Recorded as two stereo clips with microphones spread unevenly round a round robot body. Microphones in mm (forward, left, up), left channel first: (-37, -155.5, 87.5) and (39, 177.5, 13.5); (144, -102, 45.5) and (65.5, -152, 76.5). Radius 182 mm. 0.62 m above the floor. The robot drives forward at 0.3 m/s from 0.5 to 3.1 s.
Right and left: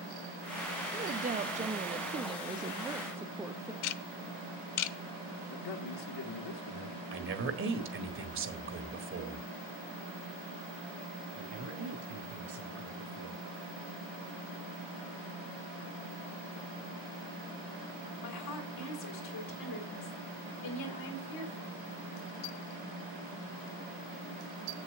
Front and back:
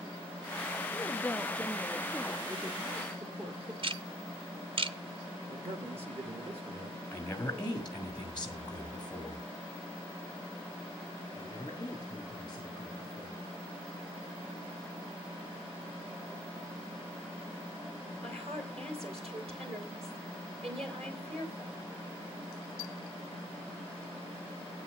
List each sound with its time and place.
0.9 s a woman speaking: 40° left, 0.6 m; by 3.7 s 140° left, 0.6 m
3.8 s ticking: 110° right, 0.6 m
5.5 s a man speaking: 130° right, 1.2 m
7.1 s a woman speaking: 85° left, 1.5 m
11.3 s a woman speaking: 65° left, 1.4 m
18.2 s a woman speaking: 140° right, 3.5 m